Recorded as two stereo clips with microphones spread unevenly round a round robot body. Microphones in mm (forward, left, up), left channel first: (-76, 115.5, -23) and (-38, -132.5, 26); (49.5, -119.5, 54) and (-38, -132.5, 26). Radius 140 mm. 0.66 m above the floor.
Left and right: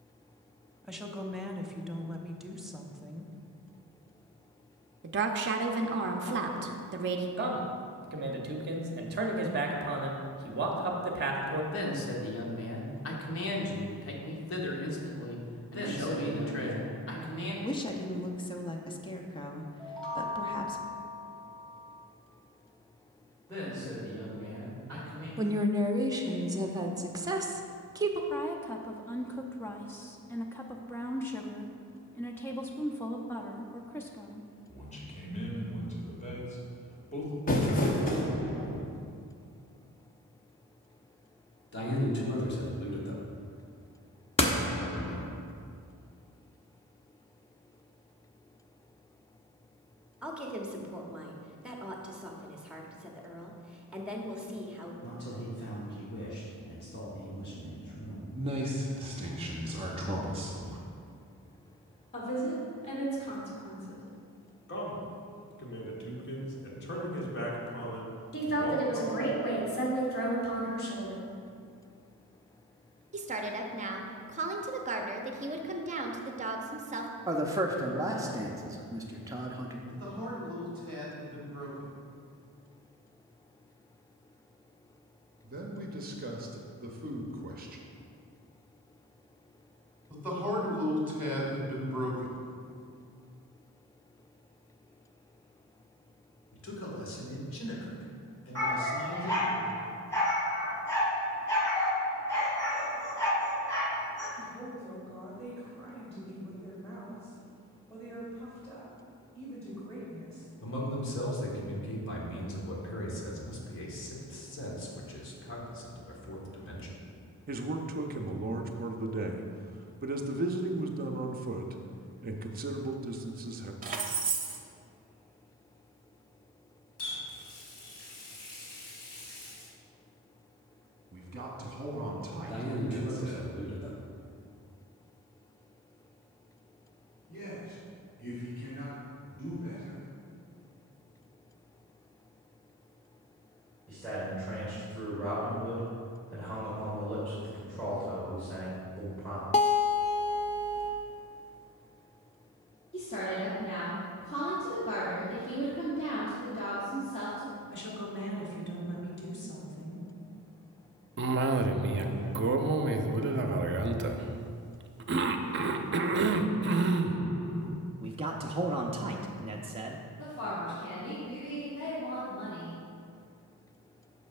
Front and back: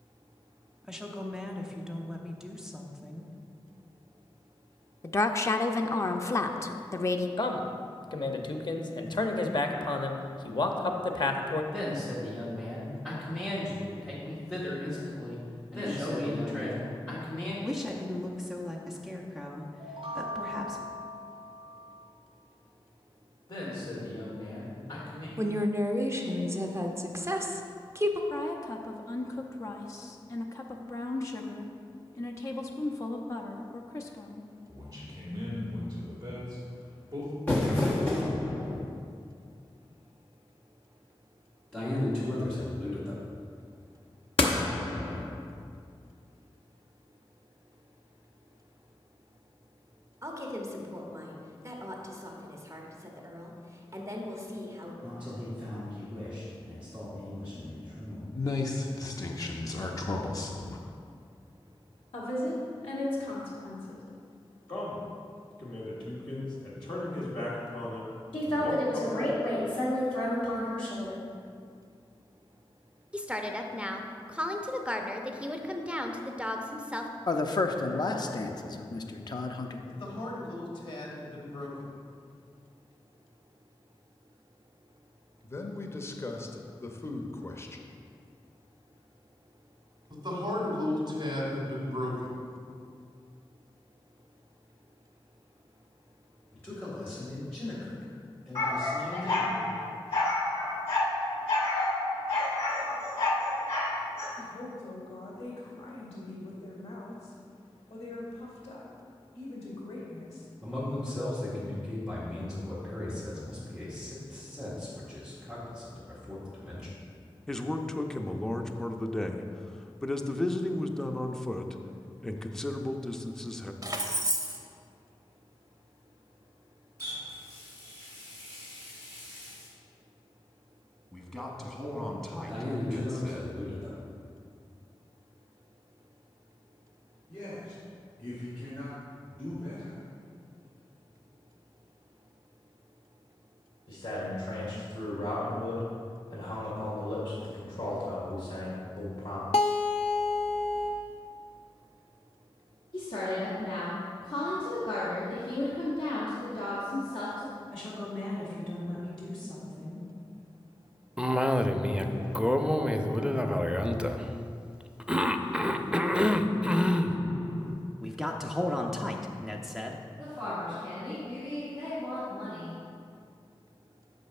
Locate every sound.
0.8 s a woman speaking: 165° left, 0.7 m
5.0 s a woman speaking: 55° right, 0.5 m
7.4 s a man speaking: 30° right, 0.8 m
11.7 s a man speaking: 100° left, 1.3 m
15.7 s a man speaking: 85° left, 1.7 m
17.6 s a woman speaking: 130° left, 0.7 m
19.8 s a chime: 175° right, 2.0 m
23.5 s a man speaking: 20° left, 2.5 m
25.4 s a woman speaking: 160° right, 0.8 m
28.3 s a woman speaking: 60° left, 0.5 m
34.7 s a man speaking: 155° left, 2 m
37.5 s crumpling: 95° left, 1.1 m
41.7 s a man speaking: 95° left, 1.9 m
44.4 s a door slam: 40° left, 0.9 m
50.2 s a woman speaking: 175° right, 1.2 m
55.0 s a man speaking: 125° left, 1.4 m
58.4 s a man speaking: 20° right, 0.6 m
62.1 s a woman speaking: 40° left, 1.7 m
64.7 s a man speaking: 65° left, 1.4 m
68.3 s a woman speaking: 60° left, 1.9 m
73.1 s a woman speaking: 140° right, 0.7 m
77.3 s a man speaking: 5° left, 0.6 m
79.9 s a man speaking: 5° right, 1.7 m
85.4 s a man speaking: 55° right, 0.8 m
90.1 s a man speaking: 170° right, 1.9 m
96.5 s a man speaking: 90° left, 1.9 m
98.5 s a dog barking: 20° left, 2 m
104.4 s a woman speaking: 15° left, 2.5 m
110.6 s a man speaking: 110° left, 1.7 m
117.5 s a man speaking: 110° right, 0.6 m
123.8 s keys jangling: 140° right, 0.8 m
127.0 s a running tap: 125° left, 2.5 m
131.1 s a man speaking: 105° right, 1.1 m
132.5 s a man speaking: 125° left, 1.4 m
137.3 s a man speaking: 60° left, 1.8 m
143.9 s a man speaking: 15° left, 2 m
149.5 s a guitar: 30° left, 0.5 m
152.9 s a woman speaking: 45° left, 1.1 m
157.7 s a woman speaking: 65° left, 1.8 m
161.2 s a cough: 115° right, 0.6 m
168.0 s a man speaking: 145° right, 0.5 m
170.2 s a woman speaking: 100° left, 1.5 m